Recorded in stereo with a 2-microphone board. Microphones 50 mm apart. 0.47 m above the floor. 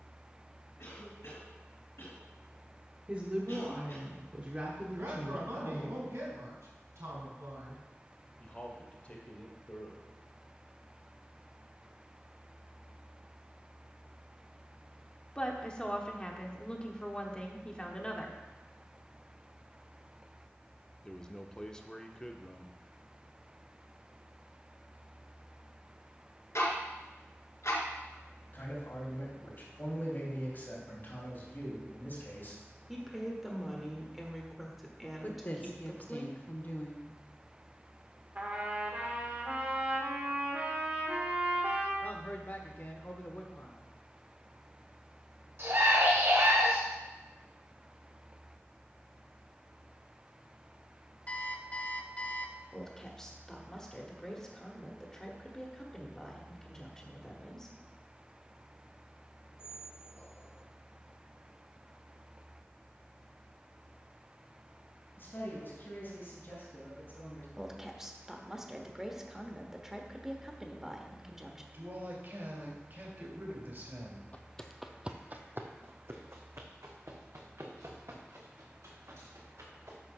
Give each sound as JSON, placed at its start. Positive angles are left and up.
{"t": 0.8, "sound": "a cough", "side_deg": 60, "distance_m": 4.0}
{"t": 3.1, "sound": "a woman speaking", "side_deg": -30, "distance_m": 1.1}
{"t": 4.9, "sound": "a man speaking", "side_deg": -70, "distance_m": 4.5}
{"t": 8.4, "sound": "a man speaking", "side_deg": 25, "distance_m": 1.8}
{"t": 15.3, "sound": "a woman speaking", "side_deg": 20, "distance_m": 1.1}
{"t": 21.0, "sound": "a man speaking", "side_deg": 15, "distance_m": 0.7}
{"t": 26.6, "sound": "ticking", "side_deg": 75, "distance_m": 2.5}
{"t": 28.5, "sound": "a man speaking", "side_deg": 40, "distance_m": 3.5}
{"t": 32.9, "sound": "a woman speaking", "side_deg": 0, "distance_m": 1.4}
{"t": 35.2, "sound": "a woman speaking", "side_deg": 40, "distance_m": 1.2}
{"t": 38.4, "sound": "a trumpet", "side_deg": -35, "distance_m": 1.5}
{"t": 42.0, "sound": "a man speaking", "side_deg": 40, "distance_m": 0.9}
{"t": 45.6, "sound": "a scream", "side_deg": -60, "distance_m": 1.5}
{"t": 51.3, "sound": "an alarm clock", "side_deg": 30, "distance_m": 0.8}
{"t": 52.7, "sound": "a woman speaking", "side_deg": 10, "distance_m": 1.2}
{"t": 59.6, "sound": "a squeak", "side_deg": 40, "distance_m": 0.7}
{"t": 65.2, "sound": "a man speaking", "side_deg": 45, "distance_m": 4.5}
{"t": 67.6, "sound": "a woman speaking", "side_deg": -10, "distance_m": 1.1}
{"t": 71.7, "sound": "a man speaking", "side_deg": -45, "distance_m": 2.5}
{"t": 74.3, "sound": "footsteps", "side_deg": 30, "distance_m": 0.9}